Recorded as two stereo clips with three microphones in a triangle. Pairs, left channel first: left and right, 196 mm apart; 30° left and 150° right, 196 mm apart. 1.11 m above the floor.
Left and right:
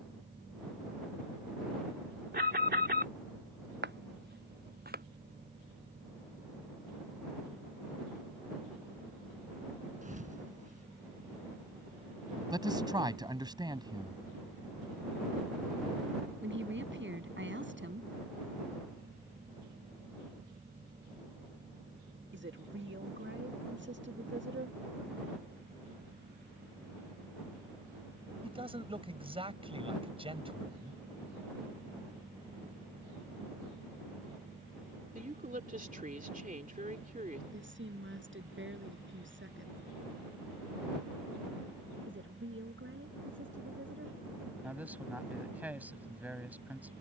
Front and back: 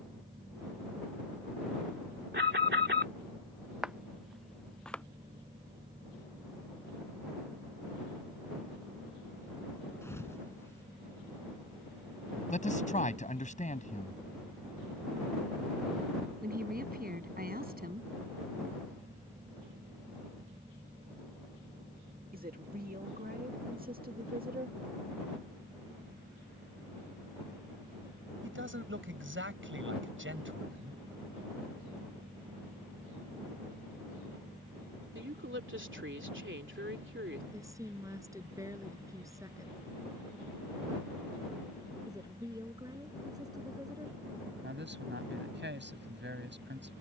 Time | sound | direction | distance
2.3 | an alarm | 125° right | ?
3.8 | footsteps | 65° right | ?
10.0 | a thud | 45° right | ?
12.5 | a man speaking | 20° right | ?
16.4 | a woman speaking | 110° right | ?
22.3 | a woman speaking | 110° right | ?
28.4 | a man speaking | 155° right | ?
35.1 | a woman speaking | 140° right | ?
37.5 | a woman speaking | 75° right | ?
42.1 | a woman speaking | 80° right | ?
44.6 | a man speaking | 170° right | ?